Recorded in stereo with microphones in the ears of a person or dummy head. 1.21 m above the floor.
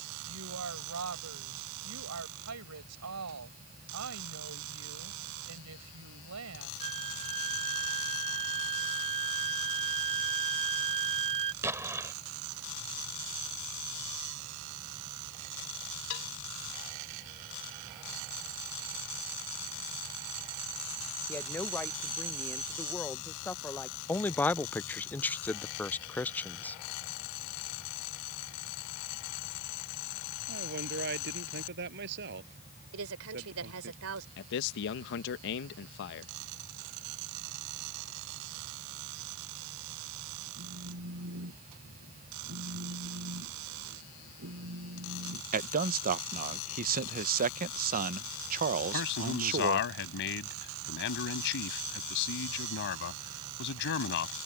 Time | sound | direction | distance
0.2 | a woman speaking | 85° right | ?
6.8 | a flute | 35° right (ahead or behind) | ?
11.6 | an explosion | 15° right (ahead or behind) | ?
16.1 | a cowbell | 65° left (ahead or behind) | ?
21.3 | a woman speaking | 15° left (ahead or behind) | ?
24.1 | a man speaking | 10° left (ahead or behind) | ?
30.5 | a man speaking | 60° right (ahead or behind) | ?
32.9 | a woman speaking | 85° right | ?
34.4 | a man speaking | 65° left (ahead or behind) | ?
40.6 | a phone buzzing | 70° right (ahead or behind) | ?
45.5 | a man speaking | 40° right (ahead or behind) | ?
48.8 | a man speaking | 60° left (ahead or behind) | ?